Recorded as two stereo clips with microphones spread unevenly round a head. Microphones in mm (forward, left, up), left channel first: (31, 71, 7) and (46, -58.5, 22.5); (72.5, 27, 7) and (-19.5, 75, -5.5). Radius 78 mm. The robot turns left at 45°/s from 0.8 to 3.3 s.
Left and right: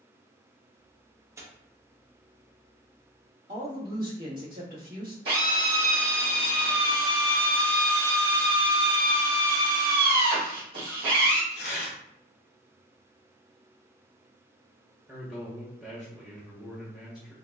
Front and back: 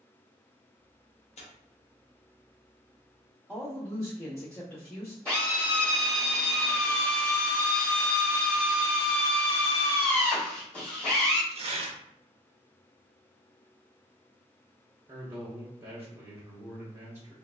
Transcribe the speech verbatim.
All the Blueskins except a few. Aragorn looked bashfully at her lord and master.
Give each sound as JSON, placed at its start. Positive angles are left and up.
{"t": 1.4, "sound": "tearing paper", "azimuth_deg": -15, "distance_m": 0.8}
{"t": 3.5, "sound": "a woman speaking", "azimuth_deg": -120, "distance_m": 1.6}
{"t": 5.2, "sound": "a drill", "azimuth_deg": -105, "distance_m": 1.7}
{"t": 11.5, "sound": "tearing paper", "azimuth_deg": 140, "distance_m": 0.6}
{"t": 15.1, "sound": "a man speaking", "azimuth_deg": 180, "distance_m": 0.9}